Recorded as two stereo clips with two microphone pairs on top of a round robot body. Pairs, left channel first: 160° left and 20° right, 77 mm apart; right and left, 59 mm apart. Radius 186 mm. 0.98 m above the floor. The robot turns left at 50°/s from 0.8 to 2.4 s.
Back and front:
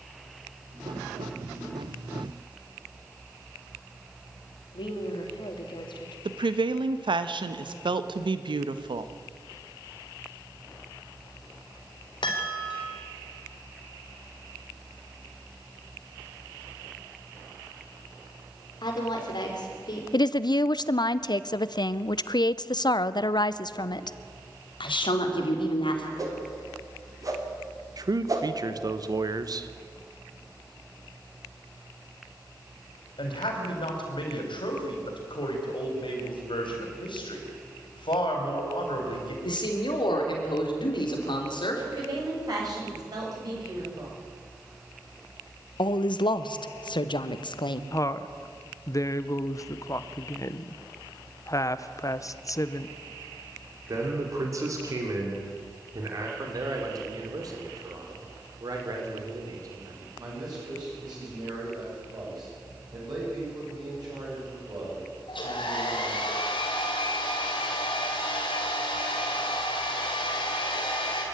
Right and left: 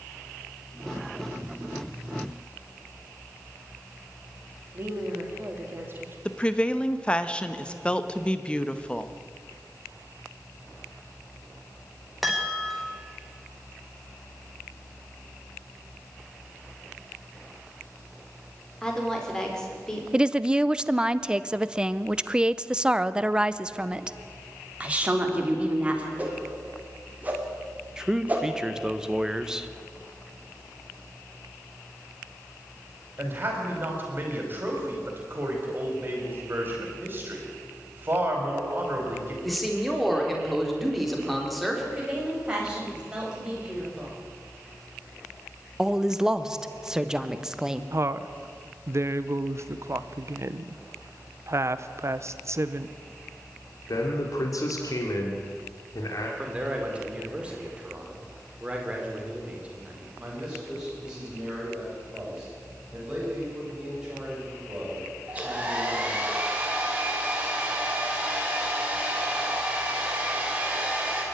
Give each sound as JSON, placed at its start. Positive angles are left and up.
{"t": 4.7, "sound": "a woman speaking", "azimuth_deg": 145, "distance_m": 3.0}
{"t": 6.2, "sound": "a woman speaking", "azimuth_deg": -15, "distance_m": 1.2}
{"t": 12.2, "sound": "a chime", "azimuth_deg": 180, "distance_m": 3.5}
{"t": 18.8, "sound": "a woman speaking", "azimuth_deg": -170, "distance_m": 4.0}
{"t": 20.1, "sound": "a woman speaking", "azimuth_deg": 170, "distance_m": 0.7}
{"t": 24.8, "sound": "a woman speaking", "azimuth_deg": 160, "distance_m": 3.0}
{"t": 26.2, "sound": "a whoosh", "azimuth_deg": 25, "distance_m": 2.5}
{"t": 28.0, "sound": "a man speaking", "azimuth_deg": 10, "distance_m": 1.3}
{"t": 33.2, "sound": "a man speaking", "azimuth_deg": 150, "distance_m": 4.5}
{"t": 39.4, "sound": "a man speaking", "azimuth_deg": 180, "distance_m": 3.5}
{"t": 41.8, "sound": "a woman speaking", "azimuth_deg": 15, "distance_m": 7.0}
{"t": 45.8, "sound": "a man speaking", "azimuth_deg": 175, "distance_m": 1.1}
{"t": 47.9, "sound": "a woman speaking", "azimuth_deg": 125, "distance_m": 1.1}
{"t": 53.9, "sound": "a man speaking", "azimuth_deg": -65, "distance_m": 3.0}
{"t": 56.4, "sound": "a man speaking", "azimuth_deg": 20, "distance_m": 4.0}
{"t": 60.2, "sound": "a man speaking", "azimuth_deg": 15, "distance_m": 7.5}
{"t": 65.3, "sound": "a hair dryer", "azimuth_deg": 160, "distance_m": 3.0}